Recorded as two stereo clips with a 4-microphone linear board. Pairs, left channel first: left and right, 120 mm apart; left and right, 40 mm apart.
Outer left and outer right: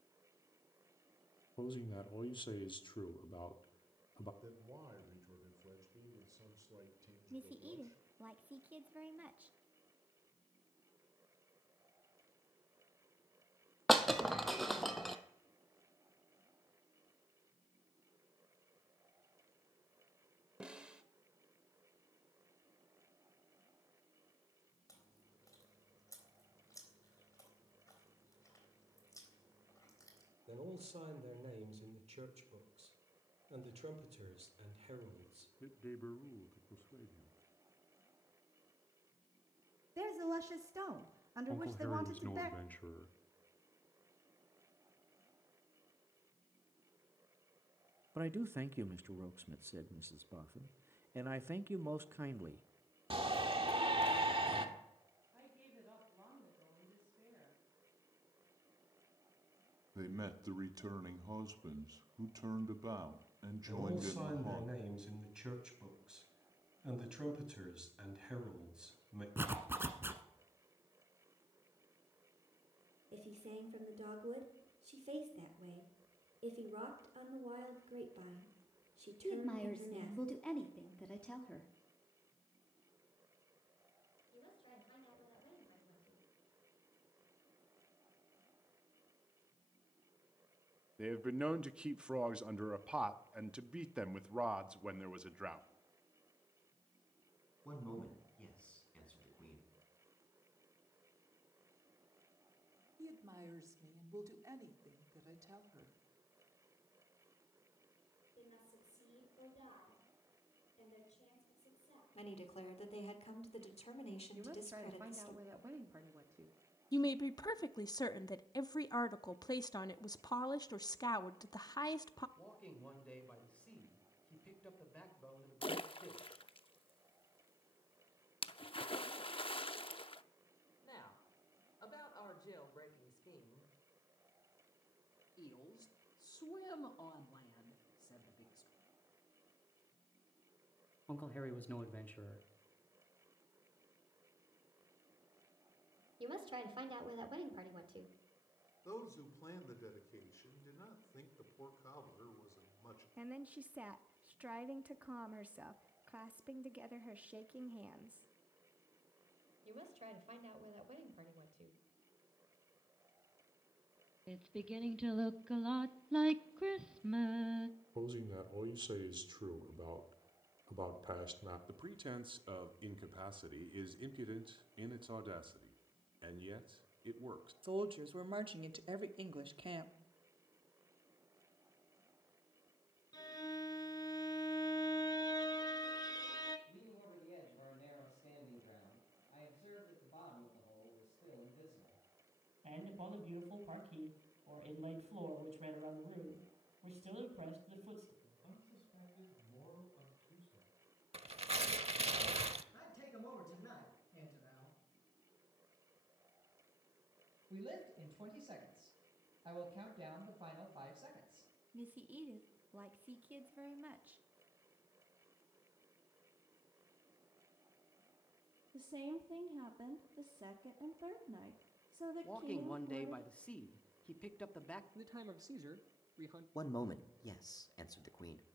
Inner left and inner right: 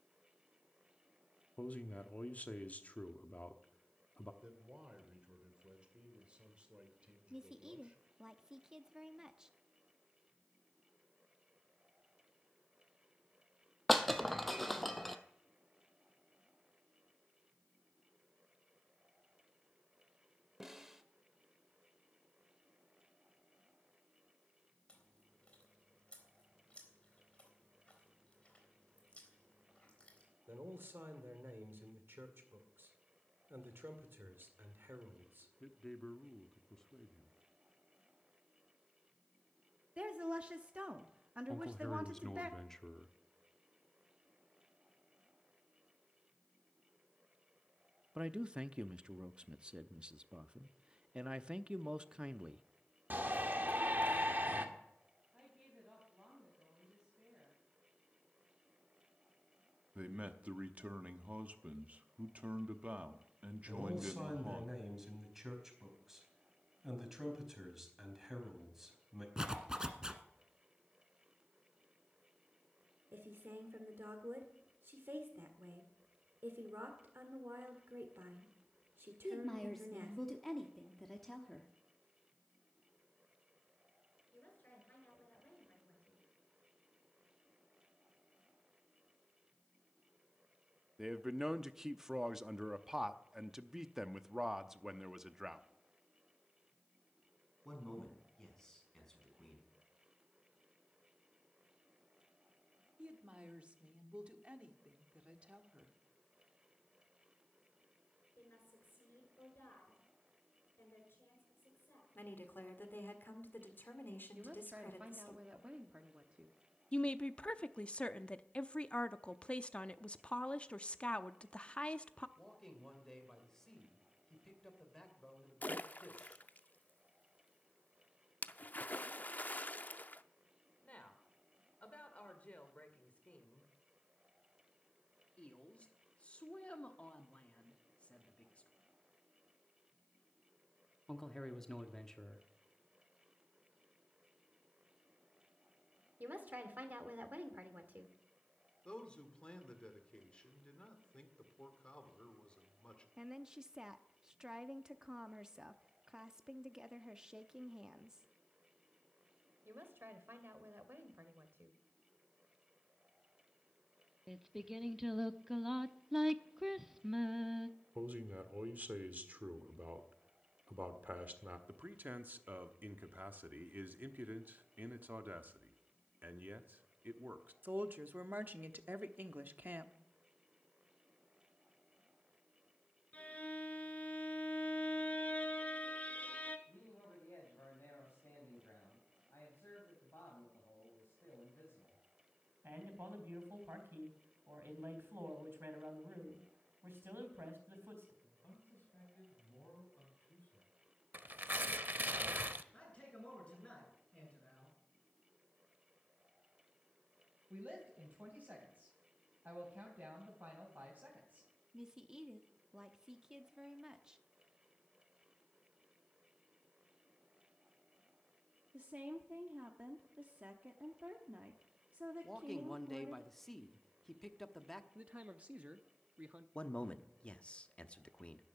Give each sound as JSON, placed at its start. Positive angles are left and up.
{"t": 1.6, "sound": "a man speaking", "side_deg": 40, "distance_m": 0.9}
{"t": 4.4, "sound": "a man speaking", "side_deg": -30, "distance_m": 2.0}
{"t": 7.3, "sound": "a woman speaking", "side_deg": -15, "distance_m": 0.8}
{"t": 13.9, "sound": "breaking glass", "side_deg": 0, "distance_m": 1.2}
{"t": 20.6, "sound": "a snare drum", "side_deg": -10, "distance_m": 1.2}
{"t": 24.9, "sound": "chewing", "side_deg": 30, "distance_m": 3.5}
{"t": 30.5, "sound": "a man speaking", "side_deg": -60, "distance_m": 2.0}
{"t": 35.6, "sound": "a man speaking", "side_deg": 15, "distance_m": 1.0}
{"t": 40.0, "sound": "a woman speaking", "side_deg": -25, "distance_m": 0.8}
{"t": 41.5, "sound": "a man speaking", "side_deg": 15, "distance_m": 1.0}
{"t": 48.1, "sound": "a man speaking", "side_deg": -20, "distance_m": 0.6}
{"t": 53.1, "sound": "a shout", "side_deg": -50, "distance_m": 2.0}
{"t": 55.3, "sound": "a woman speaking", "side_deg": -10, "distance_m": 4.0}
{"t": 60.0, "sound": "a man speaking", "side_deg": -30, "distance_m": 1.0}
{"t": 63.7, "sound": "a man speaking", "side_deg": -10, "distance_m": 4.0}
{"t": 69.4, "sound": "a zipper", "side_deg": -20, "distance_m": 1.3}
{"t": 73.1, "sound": "a woman speaking", "side_deg": -65, "distance_m": 1.8}
{"t": 79.2, "sound": "a woman speaking", "side_deg": 10, "distance_m": 1.1}
{"t": 84.3, "sound": "a woman speaking", "side_deg": 45, "distance_m": 7.5}
{"t": 91.0, "sound": "a man speaking", "side_deg": -10, "distance_m": 0.6}
{"t": 97.7, "sound": "a man speaking", "side_deg": 10, "distance_m": 5.0}
{"t": 103.0, "sound": "a woman speaking", "side_deg": -30, "distance_m": 1.6}
{"t": 108.4, "sound": "a woman speaking", "side_deg": 70, "distance_m": 8.0}
{"t": 112.2, "sound": "a woman speaking", "side_deg": 60, "distance_m": 2.0}
{"t": 114.3, "sound": "a woman speaking", "side_deg": -25, "distance_m": 1.1}
{"t": 116.9, "sound": "a woman speaking", "side_deg": 35, "distance_m": 0.6}
{"t": 122.4, "sound": "a man speaking", "side_deg": 10, "distance_m": 3.0}
{"t": 125.6, "sound": "a splash", "side_deg": 45, "distance_m": 0.5}
{"t": 130.8, "sound": "a woman speaking", "side_deg": 35, "distance_m": 2.0}
{"t": 135.4, "sound": "a woman speaking", "side_deg": 35, "distance_m": 1.3}
{"t": 141.1, "sound": "a man speaking", "side_deg": 15, "distance_m": 1.2}
{"t": 146.2, "sound": "a woman speaking", "side_deg": -45, "distance_m": 2.0}
{"t": 148.8, "sound": "a man speaking", "side_deg": 25, "distance_m": 2.0}
{"t": 153.2, "sound": "a woman speaking", "side_deg": -15, "distance_m": 0.6}
{"t": 159.7, "sound": "a woman speaking", "side_deg": -70, "distance_m": 2.0}
{"t": 164.3, "sound": "singing", "side_deg": -5, "distance_m": 0.6}
{"t": 167.9, "sound": "a man speaking", "side_deg": -40, "distance_m": 1.5}
{"t": 171.7, "sound": "a man speaking", "side_deg": -45, "distance_m": 0.9}
{"t": 177.6, "sound": "a woman speaking", "side_deg": -45, "distance_m": 0.9}
{"t": 183.1, "sound": "a violin", "side_deg": 35, "distance_m": 1.2}
{"t": 186.7, "sound": "a man speaking", "side_deg": 75, "distance_m": 4.0}
{"t": 192.6, "sound": "a man speaking", "side_deg": -70, "distance_m": 3.5}
{"t": 198.2, "sound": "a man speaking", "side_deg": 55, "distance_m": 3.5}
{"t": 201.1, "sound": "tearing paper", "side_deg": -55, "distance_m": 0.8}
{"t": 202.7, "sound": "a man speaking", "side_deg": 30, "distance_m": 8.5}
{"t": 207.5, "sound": "a woman speaking", "side_deg": -40, "distance_m": 3.0}
{"t": 211.7, "sound": "a woman speaking", "side_deg": -15, "distance_m": 0.9}
{"t": 218.7, "sound": "a woman speaking", "side_deg": -35, "distance_m": 1.2}
{"t": 222.2, "sound": "a man speaking", "side_deg": 10, "distance_m": 0.9}
{"t": 224.9, "sound": "a man speaking", "side_deg": -30, "distance_m": 0.6}
{"t": 226.6, "sound": "a man speaking", "side_deg": 30, "distance_m": 0.9}